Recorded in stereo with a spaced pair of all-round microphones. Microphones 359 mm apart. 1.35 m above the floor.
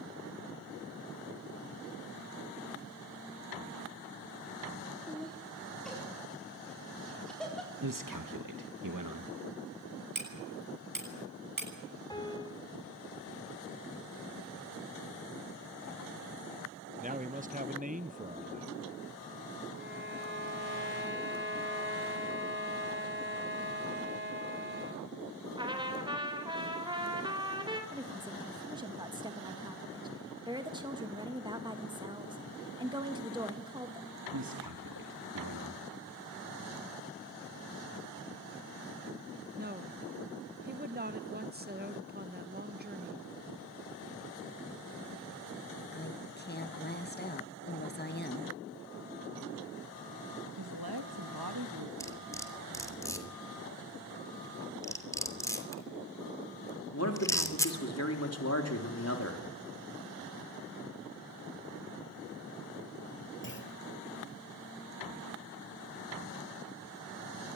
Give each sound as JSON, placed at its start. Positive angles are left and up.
{"t": 5.1, "sound": "laughter", "side_deg": 0, "distance_m": 4.5}
{"t": 7.8, "sound": "a man speaking", "side_deg": -60, "distance_m": 1.1}
{"t": 10.2, "sound": "hammering", "side_deg": -65, "distance_m": 7.0}
{"t": 12.1, "sound": "a piano", "side_deg": 10, "distance_m": 3.0}
{"t": 17.0, "sound": "a man speaking", "side_deg": -20, "distance_m": 0.8}
{"t": 19.7, "sound": "a violin", "side_deg": -35, "distance_m": 3.0}
{"t": 25.6, "sound": "a trumpet", "side_deg": -15, "distance_m": 3.5}
{"t": 27.9, "sound": "a woman speaking", "side_deg": -10, "distance_m": 2.0}
{"t": 34.3, "sound": "a man speaking", "side_deg": -70, "distance_m": 1.7}
{"t": 39.6, "sound": "a woman speaking", "side_deg": -25, "distance_m": 1.5}
{"t": 45.9, "sound": "a woman speaking", "side_deg": 30, "distance_m": 1.5}
{"t": 50.6, "sound": "a woman speaking", "side_deg": -85, "distance_m": 1.8}
{"t": 52.0, "sound": "cutlery clinking", "side_deg": 10, "distance_m": 3.0}
{"t": 56.9, "sound": "a man speaking", "side_deg": 45, "distance_m": 4.0}
{"t": 63.4, "sound": "a clunk", "side_deg": 30, "distance_m": 1.7}